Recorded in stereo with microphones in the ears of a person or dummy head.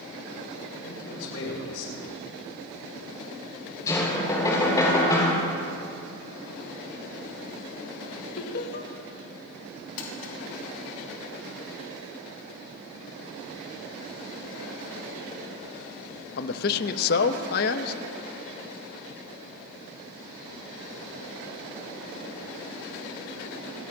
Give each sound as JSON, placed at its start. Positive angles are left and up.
{"t": 0.9, "sound": "a man speaking", "side_deg": 75, "distance_m": 6.5}
{"t": 3.9, "sound": "knocking", "side_deg": 15, "distance_m": 4.0}
{"t": 8.4, "sound": "laughter", "side_deg": 55, "distance_m": 1.2}
{"t": 10.0, "sound": "crumpling", "side_deg": 55, "distance_m": 4.0}
{"t": 16.4, "sound": "a man speaking", "side_deg": 45, "distance_m": 0.7}